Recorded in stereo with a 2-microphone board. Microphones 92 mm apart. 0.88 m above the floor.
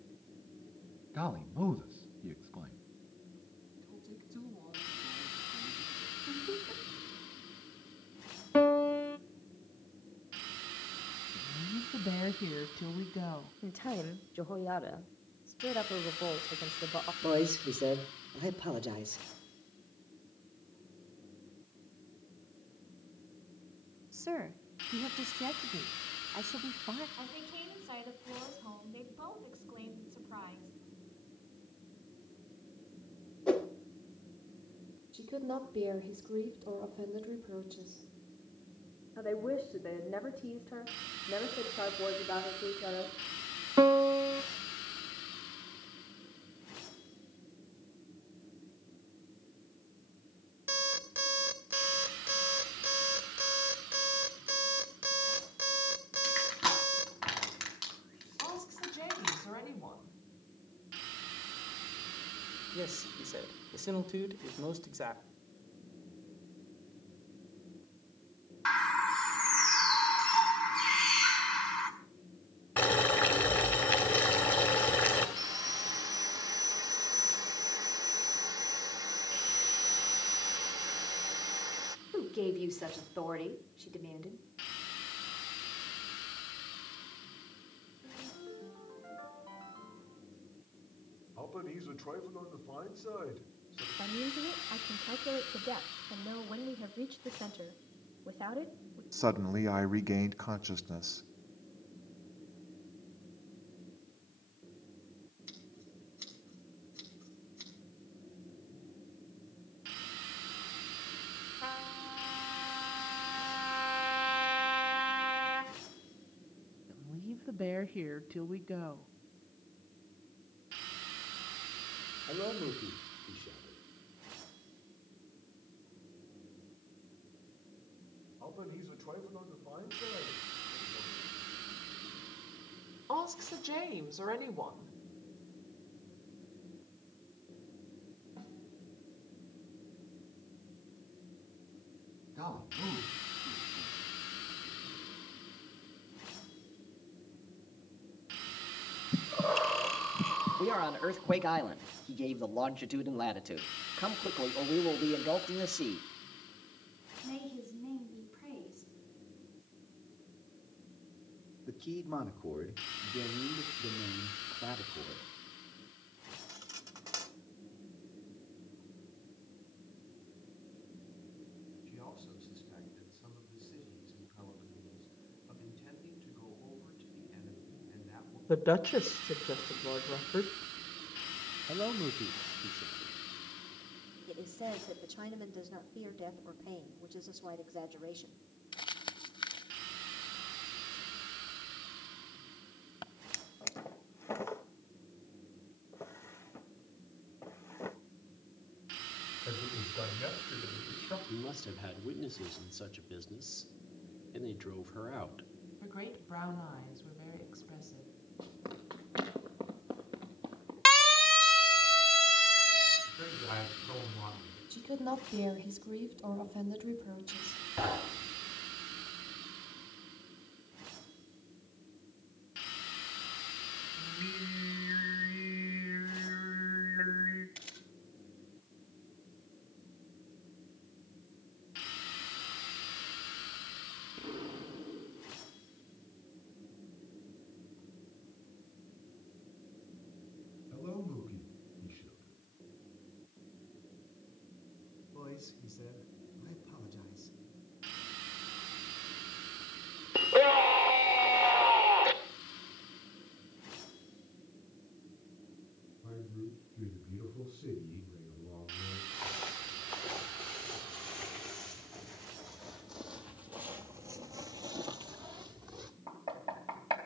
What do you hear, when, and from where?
1.1 s a man speaking: 15° right (ahead or behind), 1.3 m
3.8 s a man speaking: 40° right (ahead or behind), 7 m
6.3 s laughter: 5° right (ahead or behind), 2.5 m
8.5 s a piano: 15° left (ahead or behind), 0.6 m
11.3 s a woman speaking: 45° left (ahead or behind), 0.9 m
13.6 s a woman speaking: 25° left (ahead or behind), 0.9 m
17.2 s a man speaking: 70° right (ahead or behind), 1.6 m
24.1 s a woman speaking: 30° right (ahead or behind), 0.7 m
27.2 s a woman speaking: 70° right (ahead or behind), 3.5 m
33.5 s a whoosh: 10° left (ahead or behind), 1.7 m
35.1 s a woman speaking: 80° right, 2 m
39.2 s a woman speaking: 25° left (ahead or behind), 1.8 m
43.8 s a piano: 50° right (ahead or behind), 1.0 m
50.7 s an alarm clock: 25° right (ahead or behind), 1.6 m
56.2 s crushing: centre (ahead or behind), 7 m
58.4 s a woman speaking: 35° left (ahead or behind), 4.5 m
62.7 s a man speaking: 40° right (ahead or behind), 1.4 m
68.7 s a bird: 5° left (ahead or behind), 2.5 m
72.8 s boiling: 20° left (ahead or behind), 2.5 m
75.4 s sawing: 45° right (ahead or behind), 0.5 m
82.1 s a woman speaking: 5° right (ahead or behind), 2.5 m
88.0 s a ringtone: 40° right (ahead or behind), 7.5 m
91.4 s a man speaking: 5° left (ahead or behind), 3.5 m
94.0 s a woman speaking: 55° right (ahead or behind), 1.4 m
99.1 s a man speaking: 40° right (ahead or behind), 0.8 m
105.5 s scissors: 30° right (ahead or behind), 6.5 m
111.6 s a trumpet: 15° right (ahead or behind), 3 m
116.9 s a woman speaking: 15° right (ahead or behind), 0.5 m
122.3 s a man speaking: 65° right (ahead or behind), 3 m
128.4 s a man speaking: 40° right (ahead or behind), 5 m
133.1 s a woman speaking: 40° right (ahead or behind), 2.5 m
138.4 s a snare drum: 65° right (ahead or behind), 4.5 m
142.3 s a man speaking: 40° right (ahead or behind), 7 m
149.1 s breathing: 5° left (ahead or behind), 0.9 m
150.6 s a man speaking: 5° right (ahead or behind), 1.4 m
157.2 s a woman speaking: centre (ahead or behind), 9.5 m
161.7 s a man speaking: centre (ahead or behind), 2.5 m
166.5 s cutlery clinking: 40° right (ahead or behind), 1.1 m
171.9 s a man speaking: 10° left (ahead or behind), 7.5 m
178.5 s a woman speaking: 25° left (ahead or behind), 1.1 m
181.7 s a man speaking: 30° right (ahead or behind), 0.8 m
184.3 s a woman speaking: 55° right (ahead or behind), 2 m
188.7 s crumpling: 60° left (ahead or behind), 0.5 m
193.3 s a drawer: 25° left (ahead or behind), 0.5 m
199.4 s a man speaking: 20° left (ahead or behind), 4.5 m
201.3 s a man speaking: 5° left (ahead or behind), 2 m
205.8 s a woman speaking: 35° left (ahead or behind), 4.5 m
208.4 s running footsteps: 40° right (ahead or behind), 3 m; by 210.8 s 60° right (ahead or behind), 3 m
210.8 s a siren: 10° left (ahead or behind), 2.5 m; by 213.0 s 5° left (ahead or behind), 5.5 m
213.1 s a man speaking: 15° left (ahead or behind), 8 m
214.7 s a woman speaking: 75° right (ahead or behind), 3.5 m
217.8 s knocking: 25° right (ahead or behind), 4 m
224.0 s singing: 80° right, 2.5 m
227.6 s a camera shutter: 15° left (ahead or behind), 3 m
234.2 s an explosion: 65° right (ahead or behind), 2 m
240.7 s a man speaking: 25° left (ahead or behind), 7 m
245.1 s a man speaking: 40° left (ahead or behind), 3 m
250.2 s a scream: 30° right (ahead or behind), 3 m
256.0 s a man speaking: 20° left (ahead or behind), 9 m
259.1 s footsteps: 15° left (ahead or behind), 5 m; by 265.9 s 50° right (ahead or behind), 1.8 m
266.1 s knocking: 65° right (ahead or behind), 3 m